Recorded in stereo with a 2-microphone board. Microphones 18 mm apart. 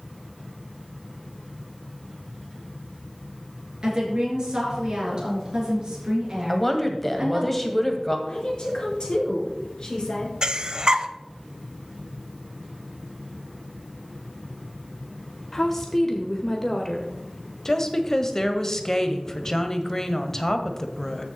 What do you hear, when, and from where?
3.8 s a woman speaking: 50° right (ahead or behind), 4.5 m
6.5 s a woman speaking: 5° left (ahead or behind), 1.7 m
8.3 s a woman speaking: 55° left (ahead or behind), 4.5 m
10.4 s breathing: 50° right (ahead or behind), 0.7 m
15.5 s a woman speaking: 20° left (ahead or behind), 1.1 m
17.6 s a woman speaking: 30° left (ahead or behind), 1.2 m